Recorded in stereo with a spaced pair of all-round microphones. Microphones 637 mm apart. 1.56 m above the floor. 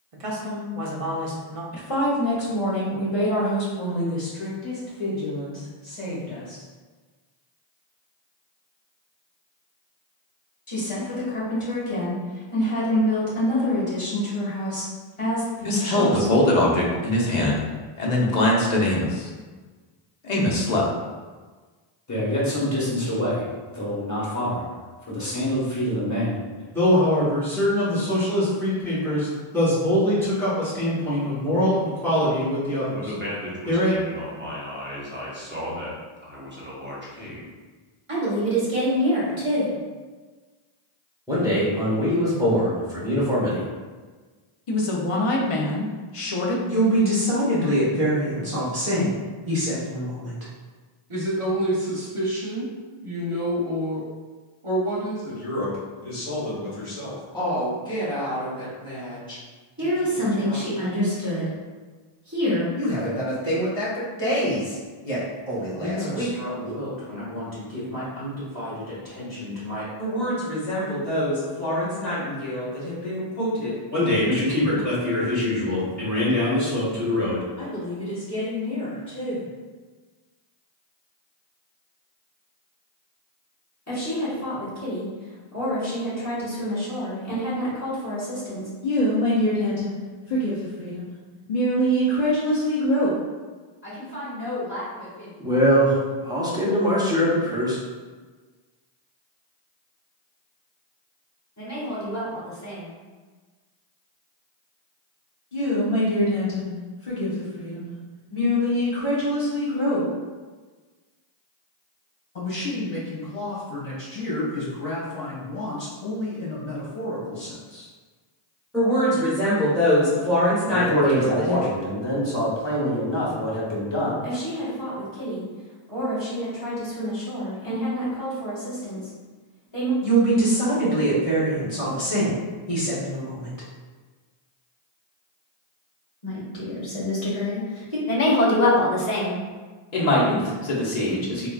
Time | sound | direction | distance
0.1 | a man speaking | 55° right (ahead or behind) | 0.7 m
1.7 | a woman speaking | 50° left (ahead or behind) | 0.9 m
3.8 | a woman speaking | 75° left (ahead or behind) | 1.5 m
10.7 | a woman speaking | 45° left (ahead or behind) | 1.4 m
15.7 | a man speaking | 80° left | 0.8 m
22.1 | a man speaking | 25° left (ahead or behind) | 0.9 m
26.7 | a man speaking | 5° left (ahead or behind) | 1.4 m
32.9 | a man speaking | 15° right (ahead or behind) | 0.7 m
38.1 | a woman speaking | 55° right (ahead or behind) | 0.9 m
41.3 | a man speaking | 5° right (ahead or behind) | 1.0 m
44.7 | a woman speaking | 55° left (ahead or behind) | 0.6 m
46.7 | a woman speaking | 60° right (ahead or behind) | 0.9 m
51.1 | a woman speaking | 50° right (ahead or behind) | 0.6 m
55.3 | a man speaking | 60° left (ahead or behind) | 1.3 m
57.3 | a woman speaking | 5° left (ahead or behind) | 1.4 m
59.8 | a woman speaking | 25° right (ahead or behind) | 0.8 m
62.8 | a man speaking | 60° left (ahead or behind) | 1.5 m
65.7 | a woman speaking | 30° left (ahead or behind) | 1.8 m
70.0 | a woman speaking | 75° left (ahead or behind) | 1.2 m
73.9 | a man speaking | 25° left (ahead or behind) | 2.0 m
77.6 | a woman speaking | 25° left (ahead or behind) | 1.7 m
83.9 | a woman speaking | 25° left (ahead or behind) | 1.3 m
88.8 | a woman speaking | 80° left | 0.7 m
93.8 | a woman speaking | 15° left (ahead or behind) | 1.5 m
95.4 | a man speaking | 5° right (ahead or behind) | 0.7 m
101.6 | a woman speaking | 25° left (ahead or behind) | 1.1 m
105.5 | a woman speaking | 60° left (ahead or behind) | 1.3 m
112.3 | a man speaking | 70° left (ahead or behind) | 1.8 m
118.7 | a woman speaking | centre (ahead or behind) | 0.9 m
120.7 | a man speaking | 40° left (ahead or behind) | 0.8 m
124.2 | a woman speaking | 30° left (ahead or behind) | 1.4 m
130.0 | a woman speaking | 55° left (ahead or behind) | 1.3 m
136.2 | a woman speaking | 55° left (ahead or behind) | 1.2 m
138.1 | a woman speaking | 80° left | 0.8 m
139.9 | a man speaking | 75° left (ahead or behind) | 0.8 m